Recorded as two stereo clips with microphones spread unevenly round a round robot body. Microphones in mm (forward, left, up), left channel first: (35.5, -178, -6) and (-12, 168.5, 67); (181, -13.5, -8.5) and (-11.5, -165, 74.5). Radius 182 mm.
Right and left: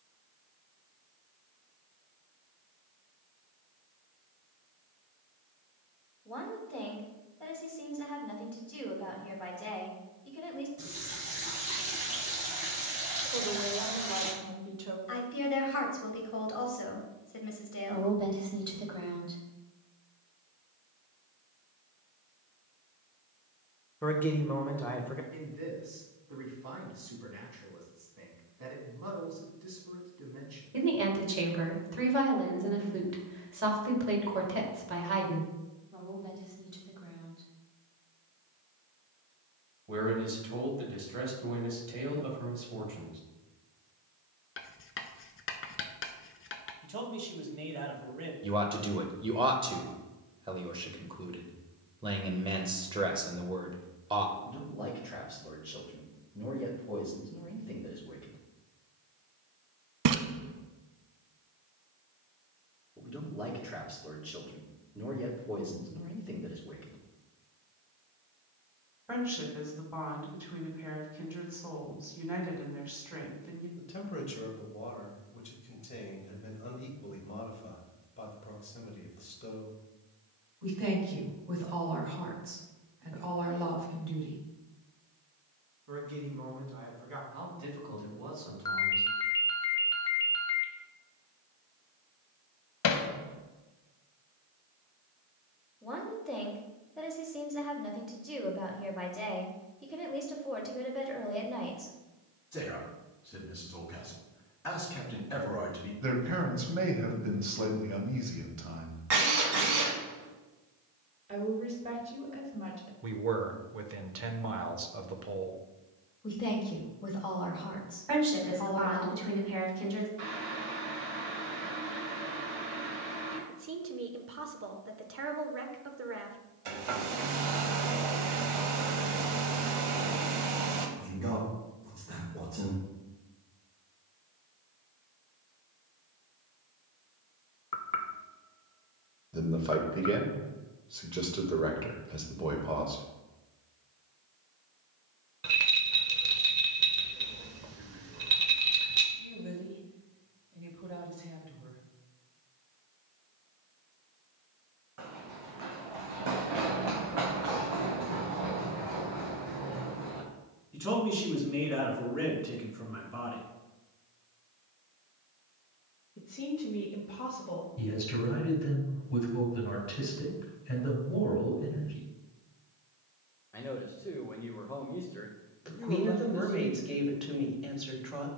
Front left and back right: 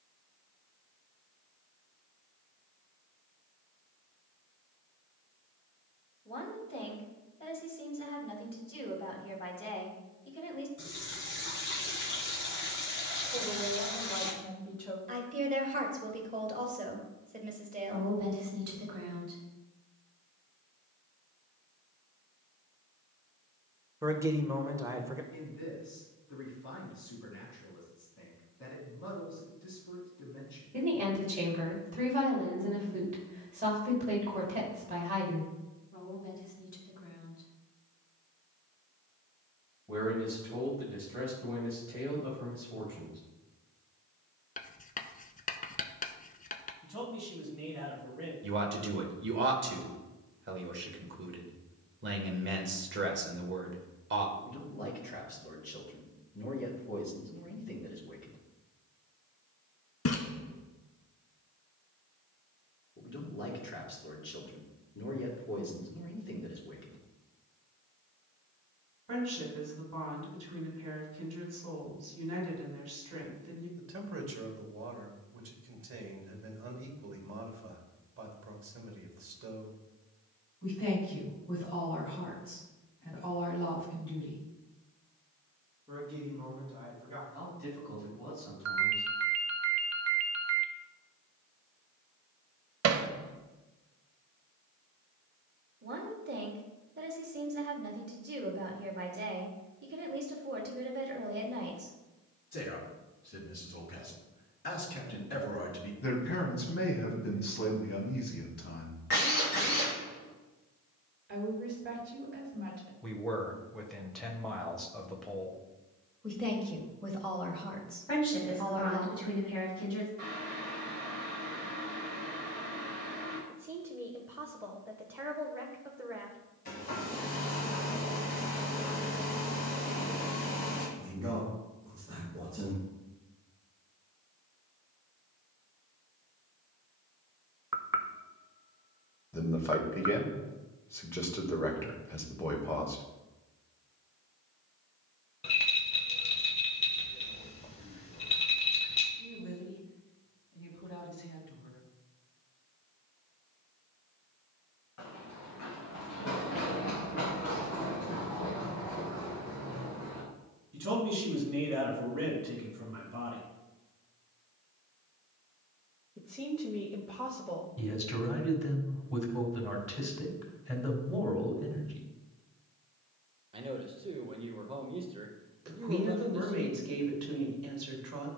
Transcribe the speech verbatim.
One would think that as he seems to have nothing to do about here by day, he could at least. Probably I would like to not be choked. I fear their hearts will be cold also, said Missus Dale. Owl bent his knee to the ground. For a giddy moment, I had forgotten. In this, the refined supernaturalists think that it muddles disparate dimensions. In the antechamber, three violins and a flute softly played quartets by Haydn. Raoul bent his knee to the ground. Wherein is told the distressed duenna's tale of her misfortunes. He told me she was made out of a rib. You ought to do it. You ought to, Alyosha concluded, laying immense stress on the word ought. We don't like traps, Lord Chiltern, nor yet poisons, nor anything that is wicked. We don't like traps, Lord Chiltern, nor yet poisons, nor anything that is wicked. Friendship is the bond between a pair of kindred souls, united in their strength and youth. The temperature of the water which it contained had been unequally modified by the proximity of the stove. We thank you with all our hearts and all our love and duty. For a giddy moment, I had forgotten how difficult it was sometimes. One would think that as he seems to have nothing to do about here by day, he can at least afford to go to bed early at night. There, said Missus Oldcastle. Ask Captain Everard to be. Their parents may have been slightly uneasy at times. I will respect you as much as. We were within ten miles of the pole. We thank you with all our hearts. Friendship is the bond between a pair of kindred. It seemed to me impossible that the terrible wreck of the raft. Wind up. What's that button? Then the fight began, suggested the rector as the boy paused. Come here, Lily. And he put out his hand to her. He told me she was made out of a rib taken from my body. It seemed to me impossible. He has derided them with both an artistic and a moral energy. I noticed, too, when you were home Easter. The Queen of the Mermaids gave it to me, answered Trot.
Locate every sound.
6.2 s a woman speaking: 5° right, 2.5 m
10.8 s a running tap: 25° left, 2 m
13.3 s a woman speaking: 95° left, 1.5 m
15.1 s a woman speaking: 75° right, 1.6 m
17.9 s a woman speaking: straight behind, 1.5 m
24.0 s a man speaking: 35° right, 1.0 m
25.3 s a man speaking: 70° left, 2.5 m
30.7 s a woman speaking: 150° left, 1.7 m
35.9 s a woman speaking: 15° left, 2 m
39.9 s a man speaking: 125° left, 3 m
44.6 s writing: 25° right, 0.7 m
46.8 s a man speaking: 120° left, 1.8 m
48.4 s a man speaking: straight behind, 1.0 m
54.4 s a man speaking: 5° left, 2 m
60.0 s a splash: 80° left, 0.6 m
63.0 s a man speaking: 10° left, 3 m
69.1 s a woman speaking: 170° right, 2.5 m
73.8 s a man speaking: 125° right, 1.4 m
80.6 s a woman speaking: 100° left, 3 m
85.9 s a man speaking: 140° left, 3 m
87.3 s a man speaking: 100° left, 3.5 m
88.7 s a ringtone: 145° right, 0.6 m
92.8 s hammering: 115° right, 0.7 m
95.8 s a woman speaking: 145° right, 1.4 m
102.5 s a man speaking: 5° left, 3 m
106.0 s a man speaking: 55° left, 1.7 m
109.1 s a drill: 85° left, 2 m
111.3 s a woman speaking: 175° left, 1.9 m
113.0 s a man speaking: 80° left, 0.9 m
116.2 s a woman speaking: 25° right, 1.6 m
118.1 s a woman speaking: 100° left, 3 m
120.2 s boiling: 155° left, 1.7 m
123.5 s a woman speaking: 105° left, 0.9 m
126.7 s a hair dryer: 85° left, 1.0 m
131.0 s a man speaking: 130° left, 2.5 m
137.7 s knocking: 45° right, 0.6 m
139.3 s a man speaking: 15° left, 1.2 m
145.4 s a rattle: 55° left, 1.0 m
149.2 s a woman speaking: 40° left, 2.5 m
155.0 s running footsteps: 55° left, 1.8 m; by 160.2 s 130° left, 4.5 m
160.7 s a man speaking: straight behind, 3 m
166.2 s a woman speaking: 35° right, 1.4 m
167.8 s a man speaking: 35° right, 3 m
173.5 s a man speaking: 65° right, 1.0 m
175.7 s a woman speaking: 165° right, 1.8 m